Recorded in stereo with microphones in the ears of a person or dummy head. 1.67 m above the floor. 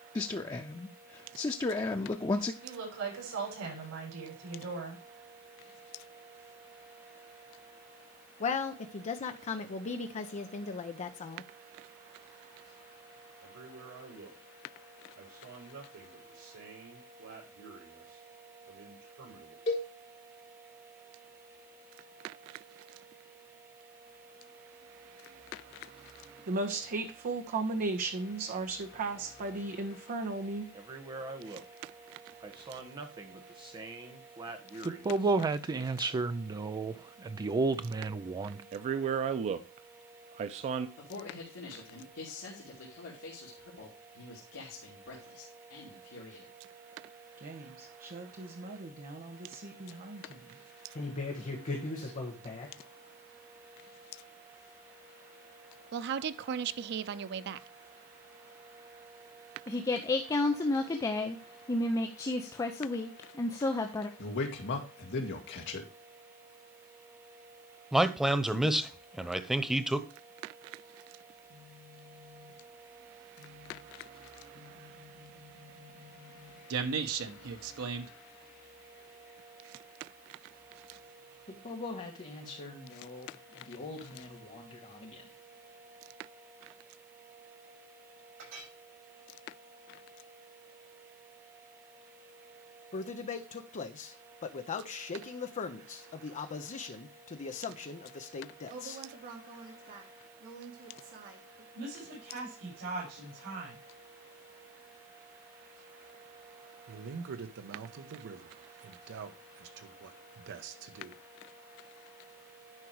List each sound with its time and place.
0.1 s a man speaking: 25° left (ahead or behind), 0.6 m
2.6 s a woman speaking: 90° right, 6.5 m
8.4 s a woman speaking: 35° left (ahead or behind), 0.8 m
13.4 s a man speaking: 80° right, 5.5 m
19.7 s a cowbell: 25° left (ahead or behind), 1.3 m
26.5 s a woman speaking: 50° right (ahead or behind), 1.5 m
30.7 s a man speaking: 25° right (ahead or behind), 1.6 m
34.9 s a man speaking: 20° right (ahead or behind), 0.6 m
38.7 s a man speaking: 40° right (ahead or behind), 0.7 m
41.0 s a man speaking: 80° left, 2.5 m
47.4 s a woman speaking: 45° right (ahead or behind), 1.9 m
51.0 s a man speaking: 40° left (ahead or behind), 1.7 m
55.9 s a woman speaking: 60° right (ahead or behind), 0.7 m
59.7 s a woman speaking: 15° left (ahead or behind), 0.5 m
64.2 s a man speaking: 60° left (ahead or behind), 1.7 m
67.9 s a man speaking: centre (ahead or behind), 0.8 m
71.3 s a phone buzzing: 80° right, 6.5 m
76.7 s a man speaking: 80° right, 1.3 m
81.5 s a man speaking: 40° left (ahead or behind), 2.5 m
88.4 s a clink: 70° right (ahead or behind), 6.5 m
92.9 s a man speaking: 40° left (ahead or behind), 0.8 m
98.7 s a woman speaking: 50° right (ahead or behind), 4 m
101.8 s a woman speaking: 85° right, 4 m
106.9 s a man speaking: 60° right (ahead or behind), 1.1 m